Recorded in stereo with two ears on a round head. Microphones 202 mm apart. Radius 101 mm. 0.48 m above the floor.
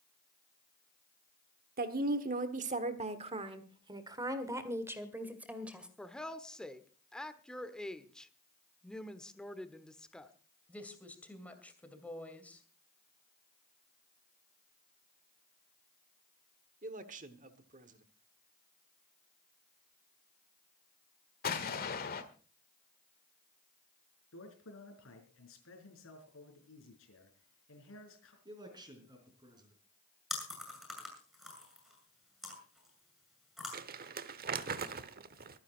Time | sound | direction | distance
1.8 | a woman speaking | 45° right (ahead or behind) | 1.4 m
6.0 | a woman speaking | 5° left (ahead or behind) | 1.0 m
10.7 | a woman speaking | 5° left (ahead or behind) | 2.5 m
16.8 | a man speaking | 35° right (ahead or behind) | 1.3 m
21.4 | an explosion | 45° left (ahead or behind) | 1.6 m
24.3 | a man speaking | 70° left (ahead or behind) | 5 m
28.4 | a man speaking | 20° right (ahead or behind) | 4.5 m
30.3 | chewing | centre (ahead or behind) | 7 m
33.7 | crumpling | 45° right (ahead or behind) | 0.9 m